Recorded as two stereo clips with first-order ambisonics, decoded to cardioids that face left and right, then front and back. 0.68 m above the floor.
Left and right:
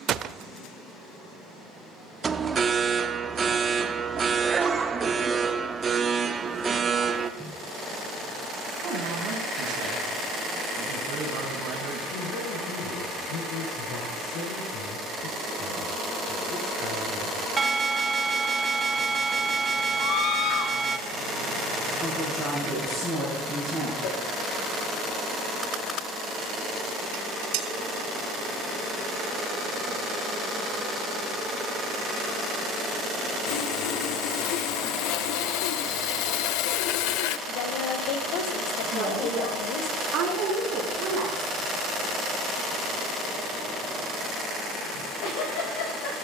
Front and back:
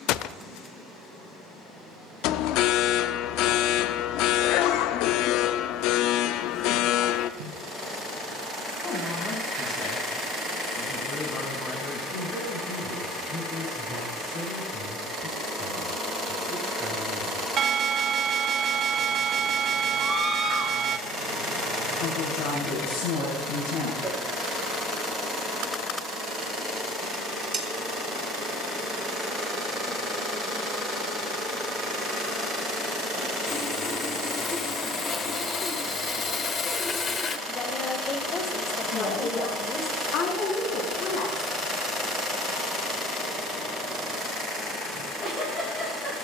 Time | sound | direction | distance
0.1 | a gunshot | 40° right | 0.7 m
2.2 | an alarm | 20° right | 0.9 m
7.4 | a snare drum | straight behind | 4.5 m
8.8 | a man speaking | 55° right | 5 m
12.1 | a man speaking | 60° left | 9 m
17.6 | an alarm | 155° right | 1.2 m
20.0 | a scream | 80° left | 4 m
22.0 | a woman speaking | 5° left | 10 m
24.0 | a whoosh | 100° left | 8 m
27.1 | dishes clattering | 105° right | 2.5 m
33.5 | sawing | 75° left | 0.8 m
37.5 | a woman speaking | 70° left | 2.5 m
38.9 | a woman speaking | 40° right | 7.5 m
44.9 | a giggle | 70° left | 9.5 m